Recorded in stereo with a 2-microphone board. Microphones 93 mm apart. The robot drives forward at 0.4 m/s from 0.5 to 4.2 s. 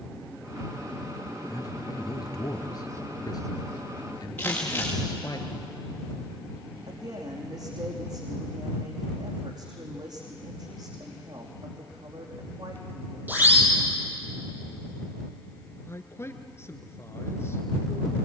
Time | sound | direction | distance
1.5 | a man speaking | 40° left (ahead or behind) | 2.5 m
4.4 | crumpling | 20° left (ahead or behind) | 8.5 m
6.9 | a woman speaking | 60° right (ahead or behind) | 4.5 m
13.3 | a siren | 20° right (ahead or behind) | 6.5 m
15.9 | a man speaking | 30° left (ahead or behind) | 1.9 m